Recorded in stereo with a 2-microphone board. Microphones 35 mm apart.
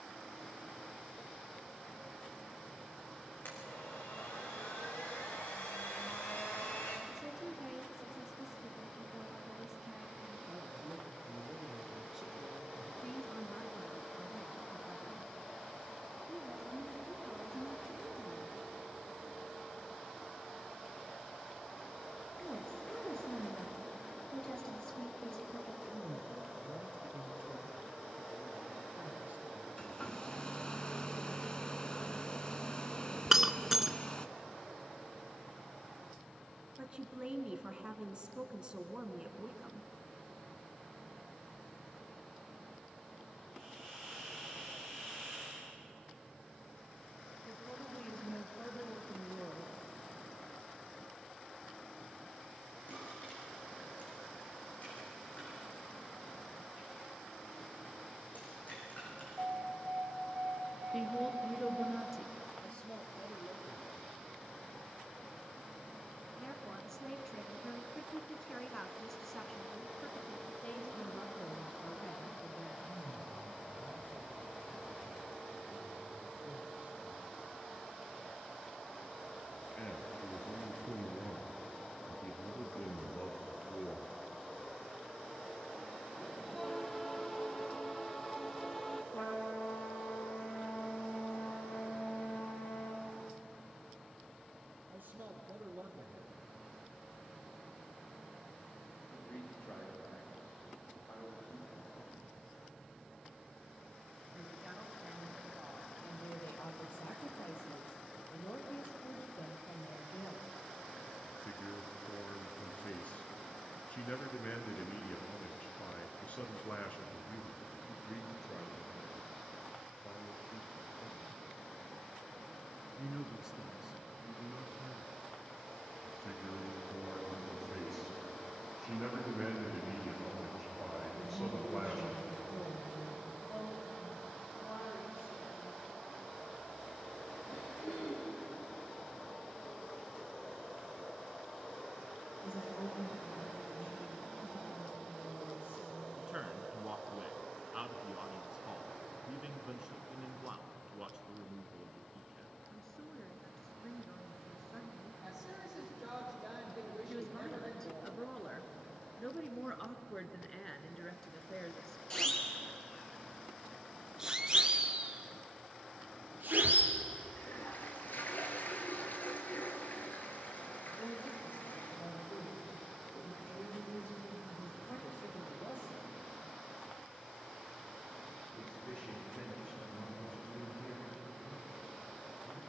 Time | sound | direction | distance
3.5 | a blender | 75° left (ahead or behind) | 5.5 m
7.1 | a woman speaking | 10° right (ahead or behind) | 2.5 m
10.5 | a man speaking | 10° right (ahead or behind) | 2 m
13.0 | a woman speaking | 20° left (ahead or behind) | 1.7 m
16.3 | a woman speaking | 10° left (ahead or behind) | 1.7 m
22.4 | a woman speaking | 20° left (ahead or behind) | 3 m
25.9 | a man speaking | 55° right (ahead or behind) | 2 m
29.8 | a hair dryer | 25° left (ahead or behind) | 0.8 m
33.3 | breaking glass | 10° right (ahead or behind) | 0.7 m
36.8 | a woman speaking | 30° right (ahead or behind) | 1.5 m
43.5 | a hiss | 25° left (ahead or behind) | 8 m
47.5 | a woman speaking | 15° left (ahead or behind) | 3 m
52.9 | crushing | 50° left (ahead or behind) | 8.5 m
59.4 | an alarm | 25° right (ahead or behind) | 2.5 m
60.9 | a woman speaking | 5° right (ahead or behind) | 1.7 m
62.6 | a man speaking | 35° left (ahead or behind) | 2.5 m
66.4 | a woman speaking | 10° left (ahead or behind) | 1.2 m
70.6 | a woman speaking | 35° left (ahead or behind) | 3.5 m
72.8 | a man speaking | 45° right (ahead or behind) | 4.5 m
79.8 | a man speaking | 50° left (ahead or behind) | 2 m
86.2 | a bell | 10° left (ahead or behind) | 1.0 m
89.1 | a trumpet | 70° left (ahead or behind) | 4 m
94.9 | a man speaking | 65° right (ahead or behind) | 3 m
99.1 | a man speaking | 80° left | 9.5 m
104.3 | a woman speaking | 10° right (ahead or behind) | 8 m
106.0 | a woman speaking | 70° left (ahead or behind) | 3.5 m
111.3 | a man speaking | 40° left (ahead or behind) | 1.9 m
117.8 | a man speaking | 15° left (ahead or behind) | 2.5 m
123.0 | a man speaking | 20° right (ahead or behind) | 1.2 m
126.0 | a man speaking | 5° left (ahead or behind) | 6.5 m
131.1 | a woman speaking | 80° left | 6.5 m
133.5 | a woman speaking | 80° left | 5 m
137.5 | throat clearing | 80° left | 7 m
142.4 | a woman speaking | 80° left | 6 m
146.2 | a man speaking | 25° right (ahead or behind) | 1.3 m
152.7 | a woman speaking | 10° left (ahead or behind) | 1.3 m
155.2 | a woman speaking | 5° right (ahead or behind) | 6.5 m
157.1 | a woman speaking | 15° left (ahead or behind) | 1.5 m
162.1 | a siren | 25° left (ahead or behind) | 2.5 m
167.4 | a toilet flushing | 55° left (ahead or behind) | 1.6 m
171.0 | a woman speaking | 70° left (ahead or behind) | 7.5 m
174.5 | a man speaking | 55° left (ahead or behind) | 3.5 m
178.5 | a man speaking | 35° left (ahead or behind) | 8.5 m